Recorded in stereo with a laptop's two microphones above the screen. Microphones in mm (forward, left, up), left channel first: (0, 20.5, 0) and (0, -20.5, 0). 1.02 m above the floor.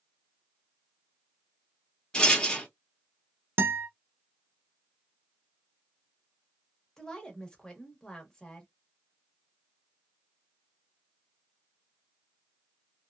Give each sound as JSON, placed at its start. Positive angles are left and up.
{"t": 2.1, "sound": "a rattle", "side_deg": 25, "distance_m": 0.9}
{"t": 3.6, "sound": "a guitar", "side_deg": -65, "distance_m": 0.5}
{"t": 7.0, "sound": "a woman speaking", "side_deg": 20, "distance_m": 0.9}